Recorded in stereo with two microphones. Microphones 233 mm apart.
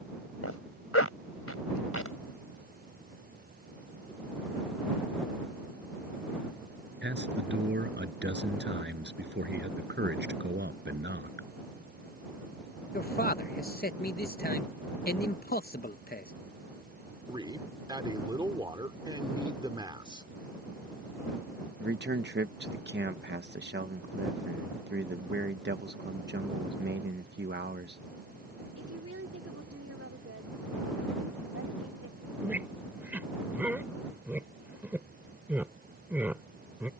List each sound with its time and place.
0.4 s a zipper: 80° left
7.0 s a man speaking: 50° right (ahead or behind)
12.9 s a man speaking: 40° left (ahead or behind)
17.3 s a man speaking: 20° right (ahead or behind)
21.8 s a man speaking: 50° right (ahead or behind)
28.8 s a woman speaking: 75° right (ahead or behind)
32.4 s a squeak: 5° right (ahead or behind)